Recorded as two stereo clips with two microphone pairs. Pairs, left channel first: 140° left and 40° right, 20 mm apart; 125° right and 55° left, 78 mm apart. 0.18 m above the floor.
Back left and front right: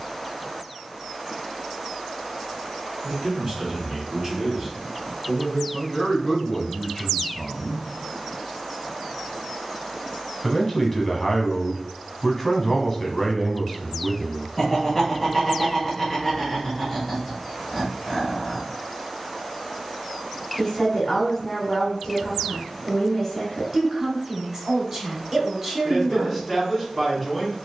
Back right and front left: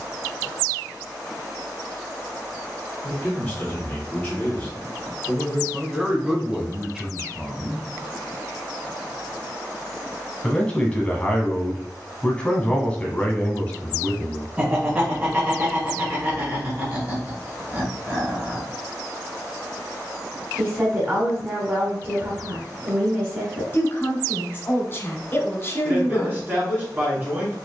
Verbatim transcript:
What difference does it make which it is? Well, a, a very good one returns fine. Eventually to the high road, where it runs almost at right angles to the whipping road. He said that all is now well with dear Papa, and we may set foot. Do come, Phoenix, old chap. It will cheer you up. It has been established by a joint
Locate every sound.
3.0 s a man speaking: 70° right, 1.9 m
5.7 s a man speaking: 115° left, 1.1 m
10.4 s a man speaking: 175° right, 1.1 m
14.6 s laughter: 80° left, 1.7 m
20.6 s a woman speaking: 85° left, 1.1 m
23.7 s a woman speaking: 85° right, 1.2 m
25.9 s a man speaking: 35° left, 1.5 m